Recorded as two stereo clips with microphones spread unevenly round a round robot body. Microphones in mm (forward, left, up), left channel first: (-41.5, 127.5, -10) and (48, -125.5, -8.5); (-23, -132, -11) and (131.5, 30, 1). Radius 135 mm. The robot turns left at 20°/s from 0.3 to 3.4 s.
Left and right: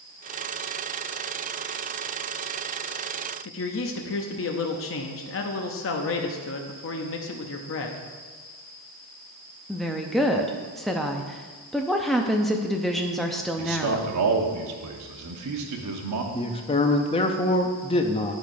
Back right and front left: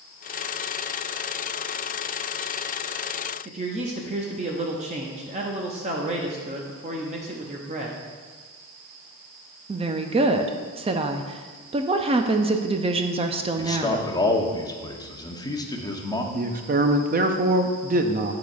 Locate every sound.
3.5 s a man speaking: 105° left, 0.6 m
9.7 s a woman speaking: 20° left, 0.5 m
13.6 s a man speaking: 65° right, 1.1 m
16.3 s a man speaking: 55° left, 0.5 m